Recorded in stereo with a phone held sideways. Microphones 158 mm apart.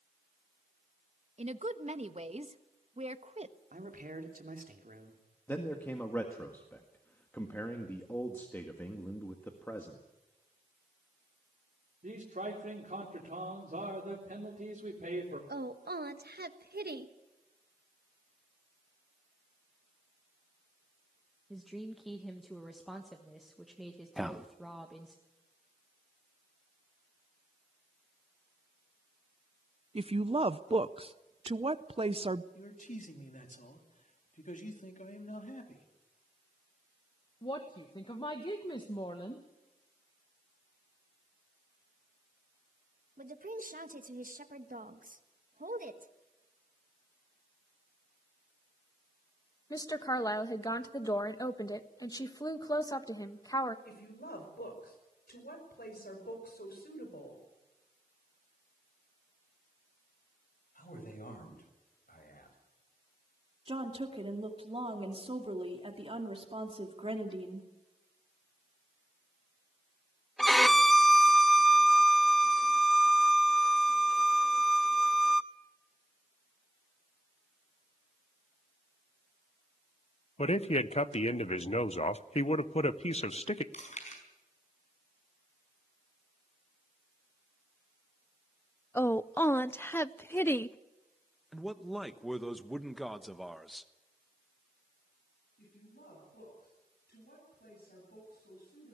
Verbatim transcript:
In a good many ways, we're quits. I repaired to my stateroom. Then there came a retrospect, comparing the old state of England with the present. These trifling contretemps are the penalties we pay for... Oh, Aunt, have pity. His dream keyed him to a responsiveness which made his body yeah. throb in... If you love books, to what place are... You're teasing me, that's all, because you think I am not happy. What do you think of my gig, Miss Morland? But the prince shouted to his shepherd dogs, "Hold it!" Mister Carlyle had gone to the door and opened it, and she flew close up to him, cowering. If you love books, to what place are books so suitable? How are they armed? I asked. John took it and looked long and soberly at the unresponsive grenadine. But if he had cut the end of his nose off, he would have put a piece of sticky... Oh, Aunt, have pity. And what like were those wooden gods of ours?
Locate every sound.
1.4 s a woman speaking: 45° right (ahead or behind), 1.1 m
3.7 s a man speaking: 60° right (ahead or behind), 2.5 m
5.5 s a man speaking: 10° left (ahead or behind), 1.7 m
12.0 s a man speaking: 60° right (ahead or behind), 3.5 m
15.5 s a woman speaking: 85° right, 1.3 m
21.5 s a woman speaking: centre (ahead or behind), 1.5 m
24.2 s a man speaking: 5° right (ahead or behind), 1.1 m
29.9 s a woman speaking: 40° right (ahead or behind), 0.6 m
32.5 s a man speaking: 55° left (ahead or behind), 2.5 m
37.4 s a woman speaking: 30° left (ahead or behind), 1.5 m
43.2 s a woman speaking: 60° right (ahead or behind), 1.6 m
49.7 s a woman speaking: 25° left (ahead or behind), 1.4 m
53.9 s a woman speaking: 80° left, 6 m
60.8 s a man speaking: 65° left (ahead or behind), 5.5 m
63.7 s a woman speaking: 35° right (ahead or behind), 2.5 m
70.4 s a violin: centre (ahead or behind), 0.7 m
80.4 s a man speaking: 40° left (ahead or behind), 0.8 m
83.7 s chewing: 50° left (ahead or behind), 5 m
89.0 s a woman speaking: 15° left (ahead or behind), 0.6 m
91.5 s a man speaking: centre (ahead or behind), 1.1 m
95.6 s a woman speaking: 85° left, 9 m